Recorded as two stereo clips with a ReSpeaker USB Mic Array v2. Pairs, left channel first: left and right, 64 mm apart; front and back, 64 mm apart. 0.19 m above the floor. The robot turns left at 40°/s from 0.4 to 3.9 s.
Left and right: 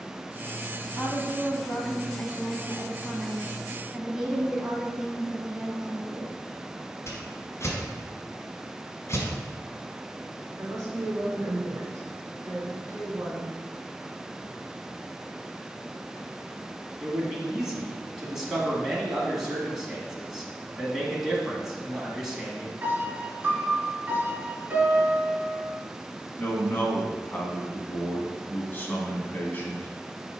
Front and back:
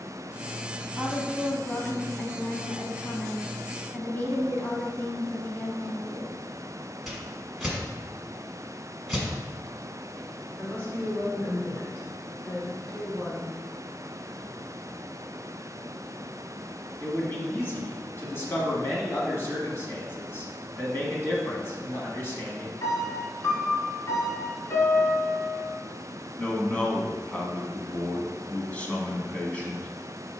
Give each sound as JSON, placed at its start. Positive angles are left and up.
{"t": 1.0, "sound": "a woman speaking", "azimuth_deg": 100, "distance_m": 1.1}
{"t": 7.1, "sound": "a whoosh", "azimuth_deg": 95, "distance_m": 1.4}
{"t": 10.6, "sound": "a woman speaking", "azimuth_deg": -35, "distance_m": 2.0}
{"t": 17.0, "sound": "a man speaking", "azimuth_deg": -10, "distance_m": 1.6}
{"t": 22.8, "sound": "a piano", "azimuth_deg": -30, "distance_m": 1.0}
{"t": 26.4, "sound": "a man speaking", "azimuth_deg": 55, "distance_m": 1.2}